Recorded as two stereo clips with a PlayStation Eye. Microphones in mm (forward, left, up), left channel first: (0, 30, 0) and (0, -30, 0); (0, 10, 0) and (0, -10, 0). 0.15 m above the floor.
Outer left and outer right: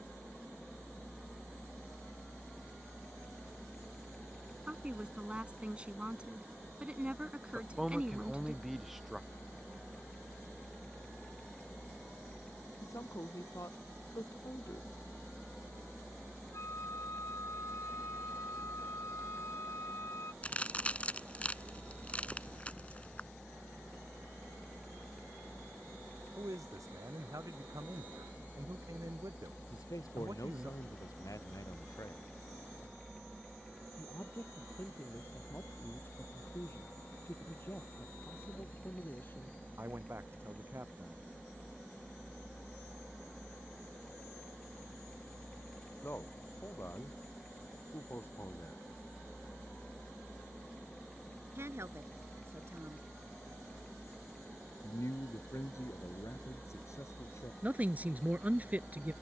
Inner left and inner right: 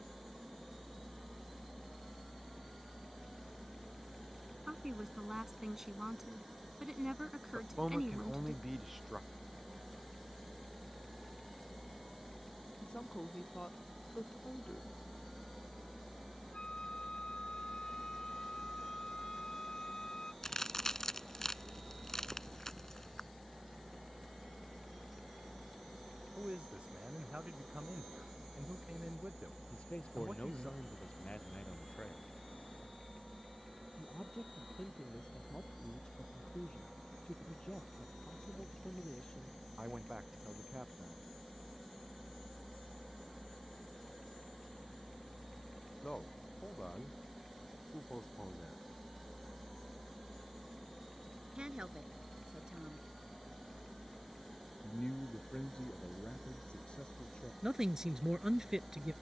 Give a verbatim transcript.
Coffee was the last thing she wanted, but it never occurred to anyone to do. Foma can only be destructive. His uncle, he thought, looked older. Who is this man, and how did you come in here? And who came in with him? His face bore no signs of a mad night on the trail. The object of thinking is to help reach a conclusion, to project a possible termination. I went back to tell the captain. No, hold on. Who postponed that? Can't help it, said Tom. He knew the frenzy of a rapid, successful trip. Nothing seems more unfit to give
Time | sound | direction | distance
4.7 | a woman speaking | 20° right (ahead or behind) | ?
7.5 | a man speaking | 5° right (ahead or behind) | ?
12.8 | a woman speaking | 65° left (ahead or behind) | ?
16.5 | a flute | 55° left (ahead or behind) | ?
20.4 | a crack | 25° left (ahead or behind) | ?
26.4 | a man speaking | 70° right (ahead or behind) | ?
29.7 | a man speaking | 70° left (ahead or behind) | ?
34.0 | a man speaking | 40° left (ahead or behind) | ?
39.8 | a man speaking | 40° right (ahead or behind) | ?
46.0 | a man speaking | 40° left (ahead or behind) | ?
51.5 | a woman speaking | 45° right (ahead or behind) | ?
54.8 | a man speaking | 55° left (ahead or behind) | ?
57.6 | a man speaking | 25° right (ahead or behind) | ?